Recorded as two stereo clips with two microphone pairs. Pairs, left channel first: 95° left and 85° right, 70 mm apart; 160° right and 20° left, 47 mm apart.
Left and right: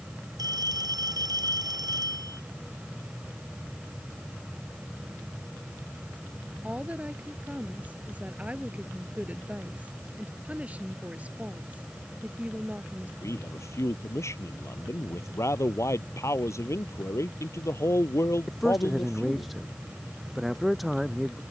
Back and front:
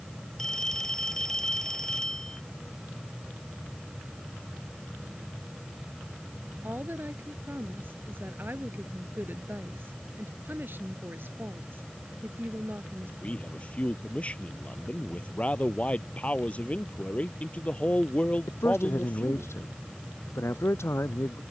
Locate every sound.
0.4 s a phone ringing: 85° right
6.6 s a woman speaking: 15° right
13.2 s a man speaking: 140° left
18.5 s a man speaking: 170° right